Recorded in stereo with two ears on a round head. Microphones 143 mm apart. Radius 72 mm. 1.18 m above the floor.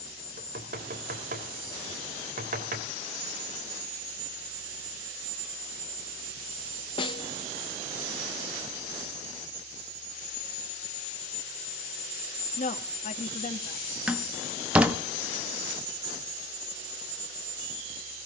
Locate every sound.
0.4 s knocking: 55° right (ahead or behind), 3 m
7.0 s a snare drum: 30° left (ahead or behind), 1.3 m
12.6 s a woman speaking: 45° left (ahead or behind), 2 m
14.1 s a door slam: 10° right (ahead or behind), 1.5 m